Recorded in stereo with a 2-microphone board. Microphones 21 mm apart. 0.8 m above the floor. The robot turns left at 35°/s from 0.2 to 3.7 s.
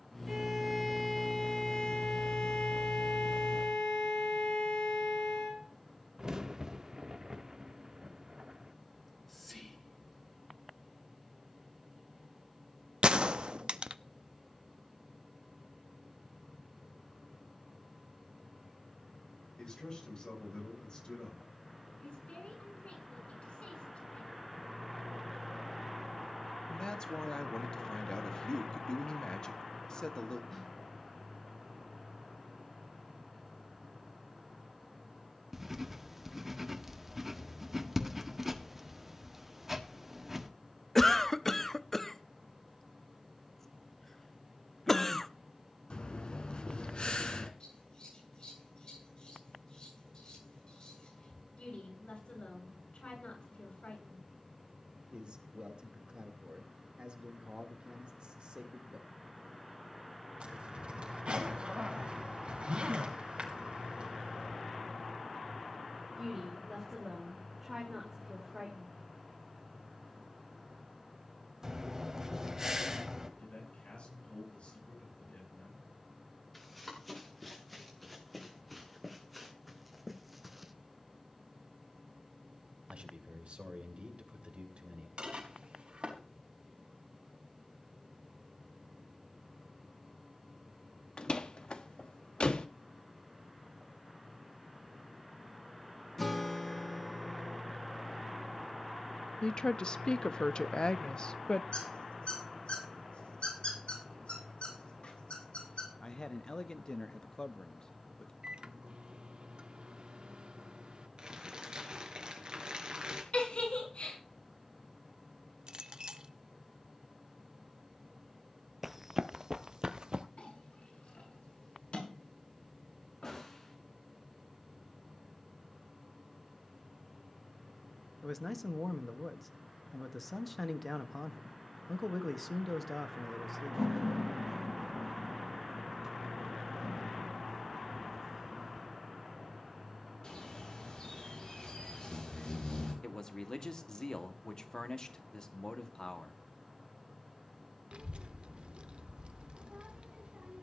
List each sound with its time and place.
0.3 s a violin: 160° right, 3 m; by 5.7 s 80° left, 3 m
6.2 s a crack: 35° right (ahead or behind), 0.7 m
8.9 s whispering: 10° left (ahead or behind), 5.5 m
13.0 s a gunshot: 55° right (ahead or behind), 0.6 m
19.6 s a man speaking: 45° left (ahead or behind), 9.5 m
22.0 s a woman speaking: 75° left (ahead or behind), 8 m
26.7 s a man speaking: 40° left (ahead or behind), 1.5 m
30.5 s a snare drum: 15° left (ahead or behind), 5 m
35.5 s writing: 15° right (ahead or behind), 1.5 m
41.0 s a cough: 20° left (ahead or behind), 0.9 m
45.9 s breathing: 60° left (ahead or behind), 2 m
47.6 s scissors: 50° left (ahead or behind), 9 m
51.6 s a woman speaking: 80° left, 10 m
55.1 s a man speaking: 65° right (ahead or behind), 3 m
60.4 s a zipper: 75° right (ahead or behind), 4 m
66.2 s a woman speaking: 15° right (ahead or behind), 3.5 m
71.6 s breathing: 30° right (ahead or behind), 1.9 m
73.4 s a man speaking: 80° left, 9.5 m
76.5 s running footsteps: 5° left (ahead or behind), 6.5 m; by 80.8 s 10° right (ahead or behind), 1.6 m
82.9 s a man speaking: 80° right, 3 m
85.2 s dishes clattering: 75° right (ahead or behind), 4.5 m
91.2 s a door slam: 60° left (ahead or behind), 1.1 m
96.2 s a guitar: 15° left (ahead or behind), 1.6 m
99.4 s a woman speaking: 50° left (ahead or behind), 0.7 m
101.7 s a squeak: 80° left, 6.5 m
106.0 s a man speaking: 40° left (ahead or behind), 0.6 m
108.4 s a microwave: 60° right (ahead or behind), 1.1 m
111.2 s crumpling: 50° right (ahead or behind), 3 m
113.3 s a giggle: 90° left, 4.5 m
115.7 s a clink: 45° right (ahead or behind), 0.9 m
118.8 s running footsteps: 15° right (ahead or behind), 0.9 m; by 120.2 s 50° right (ahead or behind), 1.2 m
120.4 s a clink: 85° left, 6.5 m
123.2 s a gunshot: 25° left (ahead or behind), 4.5 m
128.2 s a man speaking: 10° left (ahead or behind), 1.1 m
133.7 s a door slam: 15° right (ahead or behind), 4.5 m
140.2 s a bird: 50° left (ahead or behind), 8.5 m
143.0 s a man speaking: 35° left (ahead or behind), 1.7 m
147.9 s a child speaking: 75° right (ahead or behind), 1.5 m